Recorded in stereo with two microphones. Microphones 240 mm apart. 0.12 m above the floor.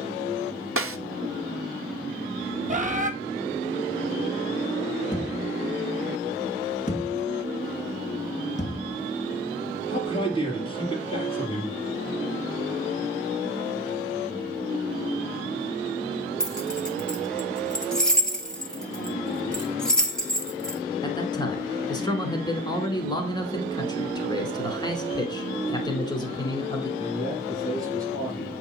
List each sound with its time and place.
0.8 s a snare drum: 60° right (ahead or behind), 0.5 m
2.7 s a bird: 35° right (ahead or behind), 0.7 m
5.1 s a thud: 30° left (ahead or behind), 1.9 m
9.9 s a man speaking: 20° left (ahead or behind), 3 m
16.4 s keys jangling: 5° left (ahead or behind), 1.5 m
21.0 s a man speaking: 15° left (ahead or behind), 1.1 m
27.0 s a man speaking: 15° right (ahead or behind), 2.5 m